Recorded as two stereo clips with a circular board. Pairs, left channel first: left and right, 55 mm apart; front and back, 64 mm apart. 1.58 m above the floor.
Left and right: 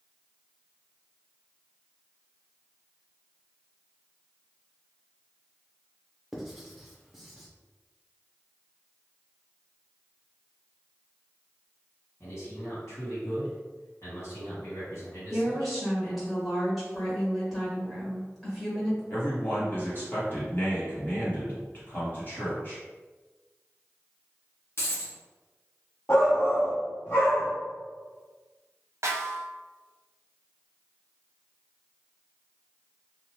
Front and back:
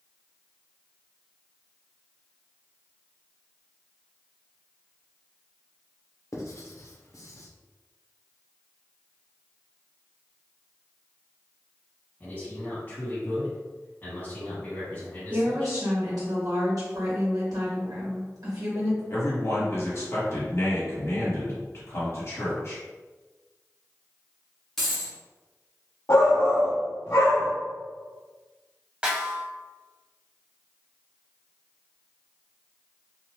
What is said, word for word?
Pierre was shown into the large, brightly lit dining room. A few minutes. Everyone is expected, nay, commanded, to come to church.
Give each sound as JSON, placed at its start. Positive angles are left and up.
{"t": 6.3, "sound": "writing", "azimuth_deg": -5, "distance_m": 0.6}
{"t": 12.2, "sound": "a man speaking", "azimuth_deg": 60, "distance_m": 1.9}
{"t": 15.3, "sound": "a woman speaking", "azimuth_deg": 170, "distance_m": 0.9}
{"t": 19.1, "sound": "a man speaking", "azimuth_deg": 40, "distance_m": 1.6}
{"t": 24.8, "sound": "a dropped coin", "azimuth_deg": 80, "distance_m": 1.2}
{"t": 26.1, "sound": "a shout", "azimuth_deg": 45, "distance_m": 0.7}
{"t": 29.0, "sound": "a snare drum", "azimuth_deg": -110, "distance_m": 0.6}